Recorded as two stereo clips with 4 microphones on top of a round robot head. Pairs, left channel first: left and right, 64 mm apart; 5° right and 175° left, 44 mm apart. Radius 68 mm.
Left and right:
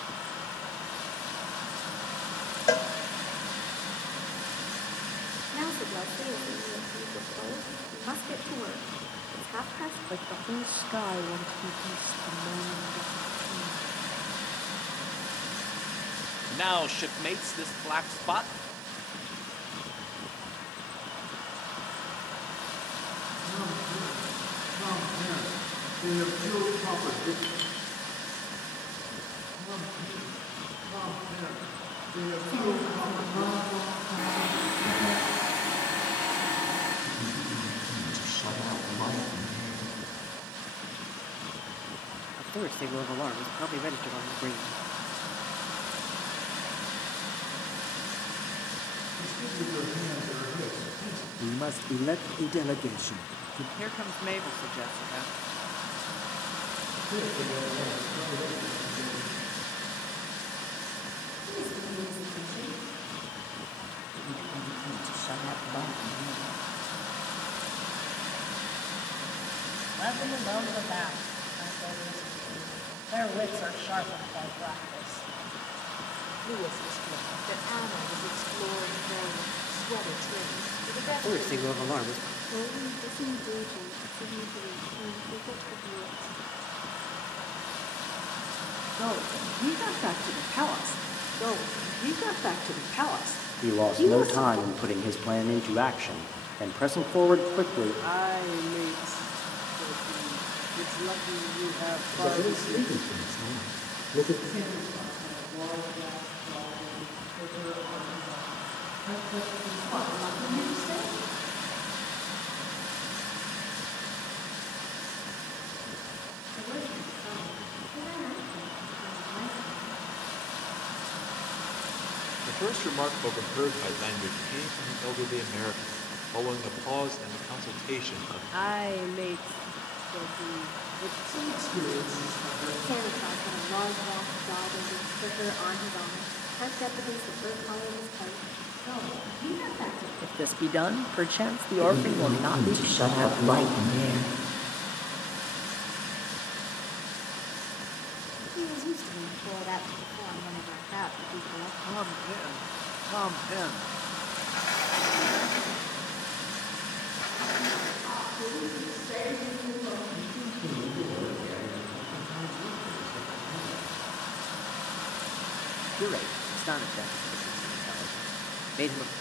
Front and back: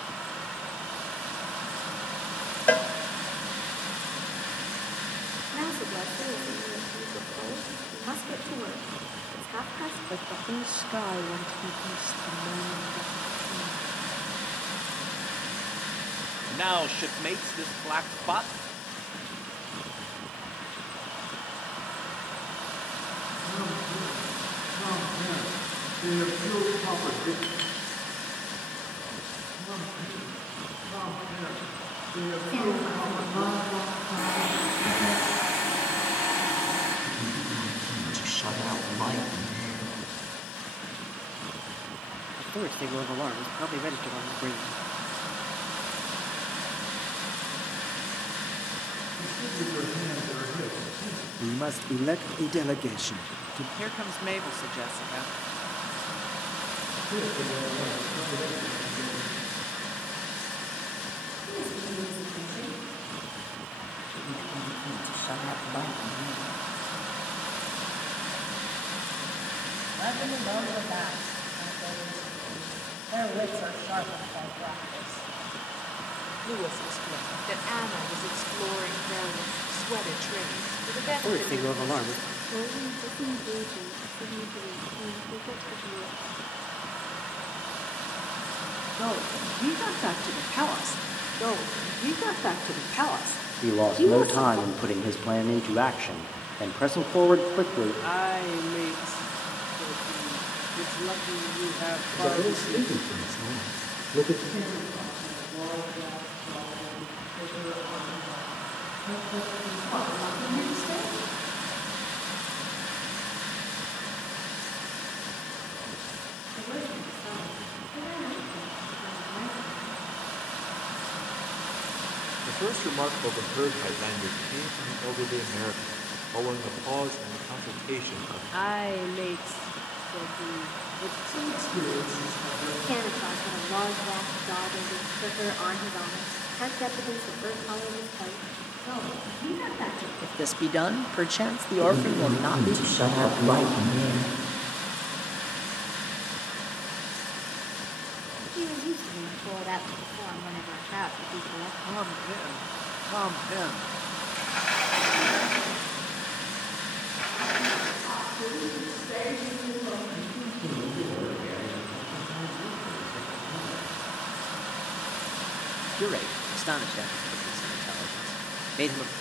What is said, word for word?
Now the blessing is in the people. We must get to work. It's half past. Like the whole sky won't produce the morning that it Now, shipmates, this black spot. In a pure contradiction. In a pure to shut out light and air. A third signal of alarm is probably registered on the screen. We must elect a delegation. Here comes Mabel, said Jessica. Who is the music? We need to shut up light and air. Let them alone with that. Their wits are sharpened by practice. Lewis explained that Anna was exploring various sweater trades for the benefit. First signal of alarm. Go. We got back to the palace. Go. We got back to the palace. He lost he no time in putting his plan into action and pressing forward quickly. Aye, mates. It's lucky you have far to sleeping things, huh? Look at him. The first remark overheard by Lanyard came from the elderly American, following a pause and a consultation of Aye, mates, said he. With some experiences of her Canada had a large black dog with a sticker on his arm, tucked up against the fur collar of his coat. So, we got back to If this be done, perchance the orphan will not be to shut out light and air. He was used to being pulled out to perform whenever a crowd could be collected. Come in, come in. Curate, astonished at his intelligence, made him a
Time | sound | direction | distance
2.7 | a cowbell | 50° left | 0.9 m
5.5 | a woman speaking | 150° right | 2 m
10.1 | a woman speaking | 145° right | 0.8 m
16.5 | a man speaking | 175° right | 0.7 m
23.4 | a man speaking | 15° right | 5.5 m
27.4 | a clink | 65° right | 3 m
29.6 | a man speaking | 110° right | 5.5 m
32.5 | a woman speaking | 65° left | 6.5 m
34.2 | a blender | 20° right | 7.5 m
37.0 | a woman speaking | 90° left | 4.5 m
42.4 | a man speaking | 140° left | 0.9 m
49.2 | a man speaking | 50° right | 8 m
51.4 | a man speaking | 85° left | 0.9 m
53.8 | a woman speaking | 85° left | 0.8 m
56.9 | a man speaking | 85° right | 9 m
61.5 | a woman speaking | 40° right | 9.5 m
64.2 | a woman speaking | 35° left | 3 m
69.9 | a woman speaking | 175° right | 3.5 m
76.4 | a woman speaking | 75° left | 1.7 m
81.1 | a man speaking | 20° left | 1.3 m
82.4 | a woman speaking | 135° left | 1.1 m
89.0 | a woman speaking | 85° right | 1.4 m
91.4 | a woman speaking | 25° left | 1.6 m
93.6 | a man speaking | 5° left | 1.2 m
98.0 | a woman speaking | 80° right | 1.1 m
102.1 | a man speaking | 80° left | 2 m
104.4 | a woman speaking | 115° right | 6.5 m
109.8 | a woman speaking | 10° right | 5 m
116.5 | a woman speaking | 10° right | 8.5 m
122.5 | a man speaking | 160° left | 1.7 m
128.5 | a woman speaking | 80° right | 0.7 m
131.3 | a man speaking | 5° right | 7 m
132.8 | a woman speaking | 55° left | 1.7 m
138.8 | a woman speaking | 25° left | 5.5 m
140.2 | a man speaking | 80° right | 0.7 m
141.8 | a woman speaking | 155° right | 2.5 m
148.6 | a woman speaking | 120° left | 1.5 m
151.8 | a man speaking | 145° left | 0.8 m
154.3 | a sliding door | 65° left | 3.5 m
158.0 | a woman speaking | 5° right | 8 m
160.1 | a man speaking | 50° right | 7.5 m
166.0 | a man speaking | 70° left | 0.7 m